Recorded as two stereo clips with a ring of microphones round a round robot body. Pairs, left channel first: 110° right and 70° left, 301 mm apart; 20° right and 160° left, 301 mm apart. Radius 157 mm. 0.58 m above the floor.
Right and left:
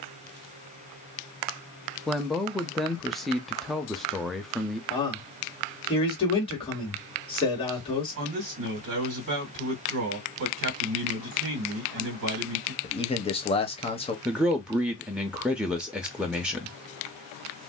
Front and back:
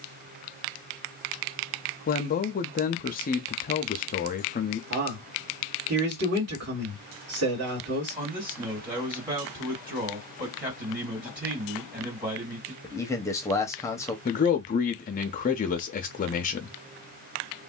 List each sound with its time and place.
2.1 s a man speaking: 25° right, 0.6 m
4.9 s a man speaking: straight behind, 2 m
8.2 s a man speaking: 100° left, 1.6 m
12.8 s a man speaking: 85° right, 0.9 m
14.2 s a man speaking: 15° right, 0.6 m